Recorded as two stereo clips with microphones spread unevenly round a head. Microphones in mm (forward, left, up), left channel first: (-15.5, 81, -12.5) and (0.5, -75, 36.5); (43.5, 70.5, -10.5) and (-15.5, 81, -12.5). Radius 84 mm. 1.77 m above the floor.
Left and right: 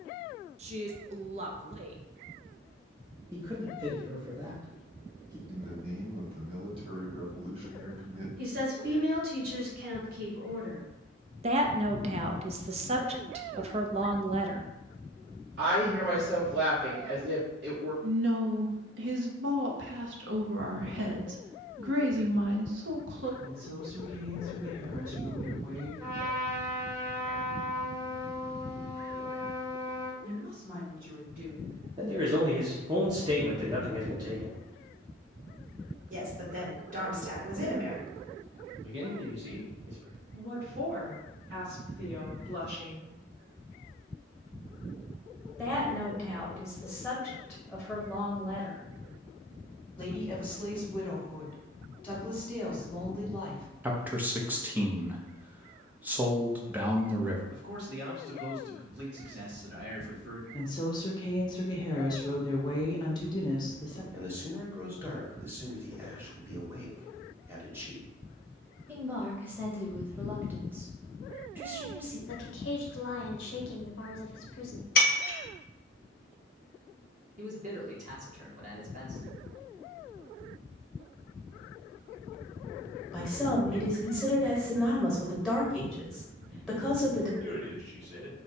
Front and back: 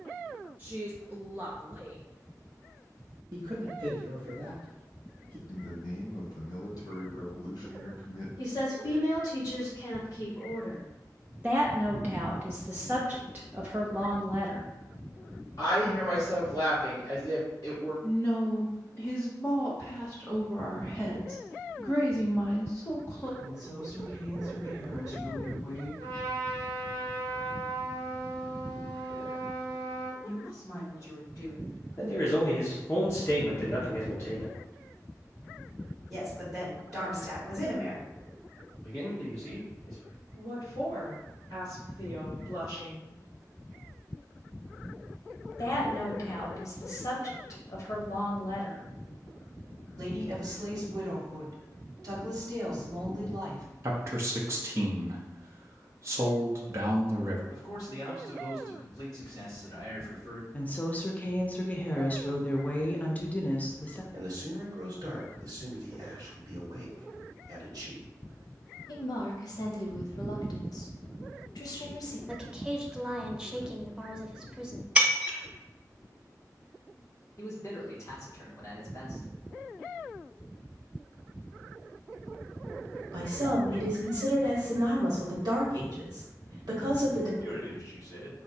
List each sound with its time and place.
0.6 s a woman speaking: 120° right, 0.5 m
3.3 s a man speaking: 155° right, 0.7 m
5.5 s a man speaking: 30° right, 1.2 m
8.4 s a woman speaking: 60° right, 1.3 m
11.4 s a woman speaking: 120° right, 0.5 m
15.6 s a woman speaking: 75° right, 1.6 m
18.0 s a woman speaking: 90° right, 0.9 m
23.4 s a woman speaking: 105° right, 1.5 m
26.0 s a trumpet: 150° right, 1.1 m
30.2 s a woman speaking: 60° right, 2 m
32.0 s a man speaking: 55° right, 0.7 m
36.1 s a woman speaking: 100° right, 1.4 m
38.8 s a man speaking: 95° right, 1.9 m
40.3 s a woman speaking: 65° right, 2 m
45.6 s a woman speaking: 15° right, 0.8 m
50.0 s a woman speaking: straight behind, 1.2 m
53.8 s a man speaking: 145° right, 0.6 m
57.5 s a man speaking: 70° right, 1.5 m
60.5 s a woman speaking: 20° left, 0.6 m
64.1 s a man speaking: 155° right, 1.1 m
68.9 s a woman speaking: 10° right, 0.8 m
72.3 s a woman speaking: 90° left, 0.9 m
75.0 s breaking glass: 110° left, 1.3 m
77.4 s a man speaking: 60° right, 1.3 m
83.1 s a woman speaking: 170° right, 1.2 m
87.4 s a man speaking: 55° right, 1.4 m